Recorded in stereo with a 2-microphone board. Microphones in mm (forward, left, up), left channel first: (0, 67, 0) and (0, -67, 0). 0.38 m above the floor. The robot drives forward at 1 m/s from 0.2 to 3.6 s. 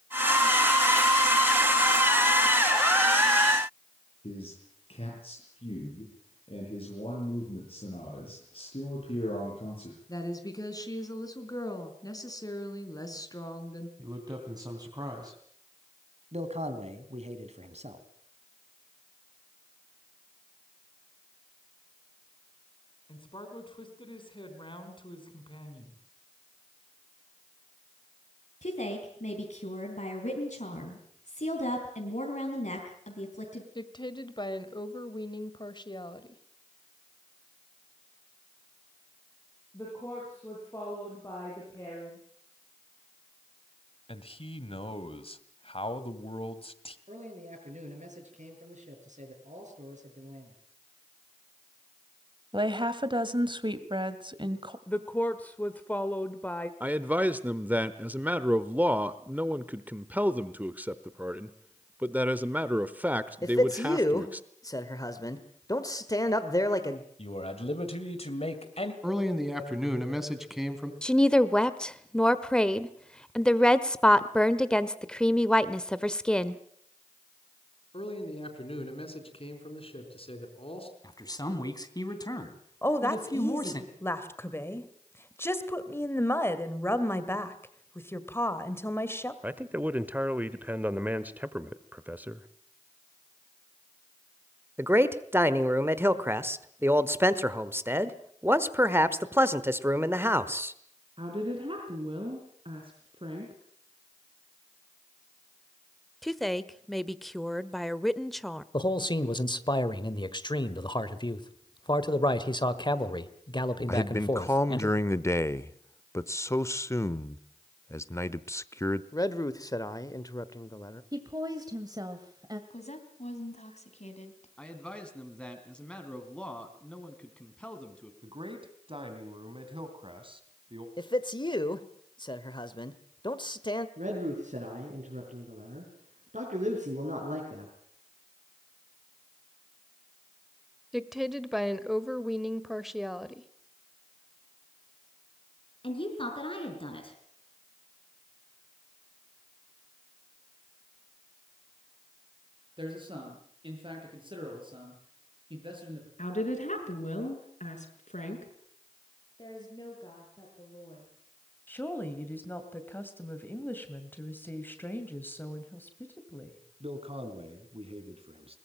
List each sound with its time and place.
4.2 s a man speaking: 45° left (ahead or behind), 9 m
10.1 s a woman speaking: 30° left (ahead or behind), 3.5 m
14.0 s a man speaking: 30° right (ahead or behind), 3 m
16.3 s a man speaking: 60° right (ahead or behind), 3 m
23.1 s a man speaking: 40° left (ahead or behind), 4.5 m
28.6 s a woman speaking: 70° left (ahead or behind), 3.5 m
33.8 s a woman speaking: 35° left (ahead or behind), 1.8 m
39.7 s a woman speaking: 20° left (ahead or behind), 9 m
44.1 s a man speaking: 50° left (ahead or behind), 1.9 m
47.1 s a man speaking: 70° right (ahead or behind), 8 m
52.5 s a woman speaking: 40° right (ahead or behind), 1.9 m
54.9 s a woman speaking: 15° left (ahead or behind), 1.3 m
56.8 s a man speaking: 15° right (ahead or behind), 0.9 m
63.4 s a man speaking: 30° left (ahead or behind), 1.5 m
67.2 s a man speaking: 55° left (ahead or behind), 2.5 m
69.0 s a man speaking: centre (ahead or behind), 3 m
71.0 s a woman speaking: 5° left (ahead or behind), 1.1 m
77.9 s a man speaking: 50° left (ahead or behind), 4.5 m
81.0 s a man speaking: 30° left (ahead or behind), 3 m
82.8 s a woman speaking: 20° left (ahead or behind), 2 m
89.4 s a man speaking: 15° right (ahead or behind), 1.0 m
94.8 s a man speaking: 20° right (ahead or behind), 1.3 m
101.2 s a woman speaking: 45° right (ahead or behind), 3.5 m
106.2 s a woman speaking: centre (ahead or behind), 0.9 m
108.7 s a man speaking: 35° left (ahead or behind), 1.4 m
113.9 s a man speaking: 20° left (ahead or behind), 0.8 m
119.1 s a man speaking: 30° left (ahead or behind), 1.2 m
121.1 s a woman speaking: 30° right (ahead or behind), 1.6 m
122.7 s a woman speaking: 65° left (ahead or behind), 3.5 m
124.6 s a man speaking: 10° left (ahead or behind), 3 m
128.2 s a man speaking: 45° right (ahead or behind), 3 m
131.0 s a man speaking: 40° left (ahead or behind), 1.1 m
134.0 s a man speaking: 75° right (ahead or behind), 5 m
140.9 s a woman speaking: centre (ahead or behind), 1.3 m
145.8 s a woman speaking: 45° left (ahead or behind), 4 m
152.8 s a man speaking: 40° right (ahead or behind), 8.5 m
156.2 s a woman speaking: 75° left (ahead or behind), 5.5 m
159.4 s a woman speaking: 35° left (ahead or behind), 8.5 m
161.7 s a woman speaking: 15° left (ahead or behind), 2.5 m
166.8 s a man speaking: 50° right (ahead or behind), 3.5 m